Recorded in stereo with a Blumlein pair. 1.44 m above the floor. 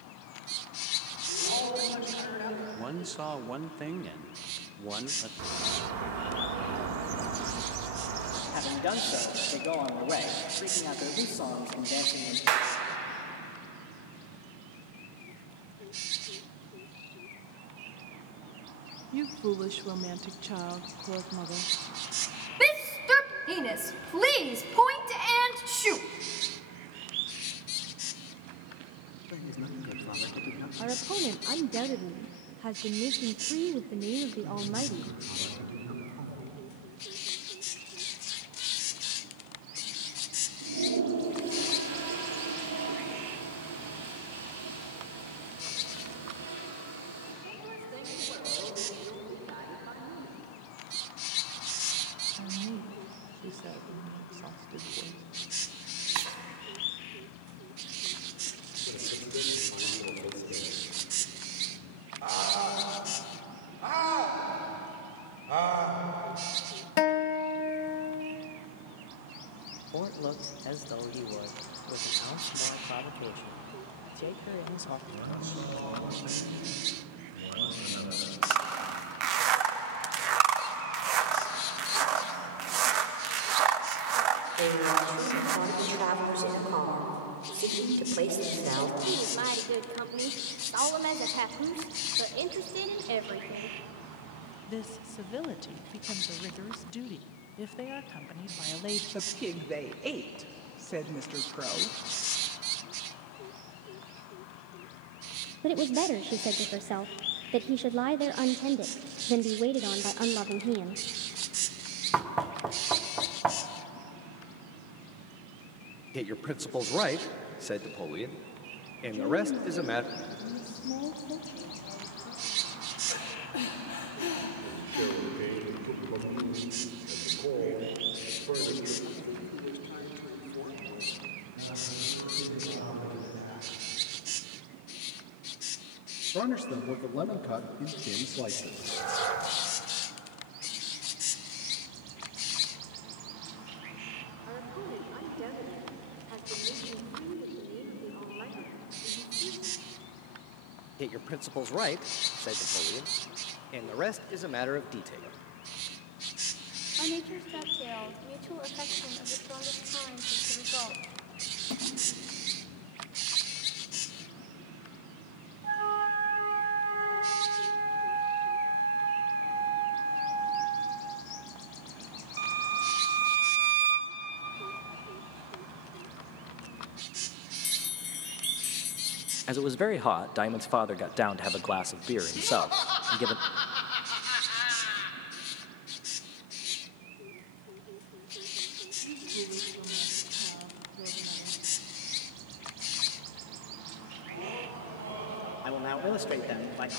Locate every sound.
1.3 s a man speaking: 65° left, 4.5 m
2.7 s a man speaking: 20° right, 0.9 m
5.4 s a bird: 55° right, 3.5 m
8.5 s a man speaking: 60° left, 3 m
12.5 s a clap: 45° right, 1.5 m
19.1 s a woman speaking: 50° right, 0.7 m
22.6 s a shout: 10° right, 0.9 m
29.3 s a man speaking: 65° left, 3 m
30.8 s a woman speaking: 40° right, 0.6 m
34.4 s a man speaking: 60° right, 5.5 m
40.6 s a toilet flushing: 70° right, 8.5 m
47.4 s a woman speaking: 60° right, 4 m
52.4 s a woman speaking: 50° right, 2.5 m
56.1 s a drawer: 50° right, 4 m
58.9 s a man speaking: 70° left, 4.5 m
62.2 s a scream: 60° right, 5 m
67.0 s a guitar: 50° left, 1.2 m
69.9 s a man speaking: 60° left, 0.9 m
75.1 s a man speaking: 65° right, 6.5 m
78.4 s a zipper: 35° right, 1.5 m
84.6 s a woman speaking: 60° right, 5 m
89.0 s a woman speaking: 65° right, 1.1 m
94.7 s a woman speaking: 30° left, 1.0 m
99.1 s a woman speaking: 10° right, 1.2 m
105.6 s a woman speaking: 45° right, 0.5 m
112.1 s knocking: 15° right, 1.0 m
116.1 s a man speaking: 5° left, 1.5 m
119.0 s a woman speaking: 55° left, 3 m
123.1 s breathing: 65° left, 2.5 m
124.6 s a man speaking: 65° right, 5 m
129.0 s a woman speaking: 70° left, 4 m
131.6 s a man speaking: 70° right, 8 m
136.3 s a man speaking: 45° left, 1.5 m
138.6 s a cat meowing: 50° right, 3.5 m
144.4 s a woman speaking: 50° right, 3.5 m
151.0 s a man speaking: 40° left, 0.6 m
157.0 s a woman speaking: 20° left, 1.7 m
161.7 s a thud: 60° left, 3 m
165.6 s a flute: 65° right, 1.0 m
172.4 s a violin: 65° right, 0.8 m
177.6 s a bell: 30° left, 0.9 m
179.5 s a man speaking: 30° left, 0.6 m
182.4 s laughter: 50° left, 1.7 m
189.0 s a woman speaking: 70° right, 1.5 m
194.2 s laughter: 70° right, 7.5 m
195.6 s a man speaking: 55° left, 2.5 m